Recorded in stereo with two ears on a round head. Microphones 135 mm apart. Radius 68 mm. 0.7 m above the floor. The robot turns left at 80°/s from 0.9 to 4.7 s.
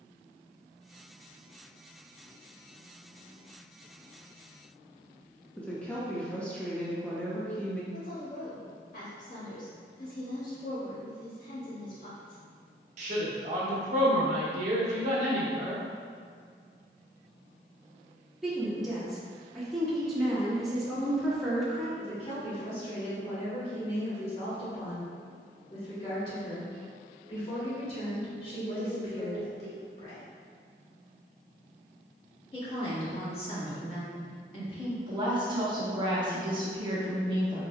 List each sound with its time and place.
5.6 s a woman speaking: 10° left (ahead or behind), 0.8 m
7.9 s a woman speaking: 60° left (ahead or behind), 1.5 m
13.0 s a woman speaking: 50° right (ahead or behind), 1.2 m
18.4 s a woman speaking: 5° right (ahead or behind), 1.2 m
22.0 s a woman speaking: 40° left (ahead or behind), 1.7 m
28.6 s a woman speaking: 50° left (ahead or behind), 1.8 m
32.5 s a woman speaking: 45° left (ahead or behind), 1.4 m
35.1 s a woman speaking: 35° right (ahead or behind), 1.1 m